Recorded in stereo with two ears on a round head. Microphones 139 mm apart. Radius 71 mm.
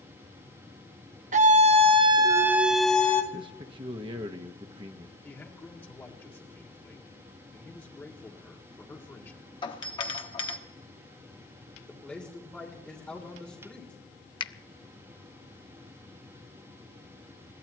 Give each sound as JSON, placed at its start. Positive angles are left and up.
{"t": 1.3, "sound": "a scream", "side_deg": -50, "distance_m": 1.0}
{"t": 3.3, "sound": "a man speaking", "side_deg": -30, "distance_m": 0.9}
{"t": 5.2, "sound": "a man speaking", "side_deg": 15, "distance_m": 2.0}
{"t": 9.6, "sound": "a doorbell", "side_deg": 30, "distance_m": 1.1}
{"t": 11.9, "sound": "a man speaking", "side_deg": 5, "distance_m": 3.0}
{"t": 14.4, "sound": "a finger snap", "side_deg": 30, "distance_m": 0.6}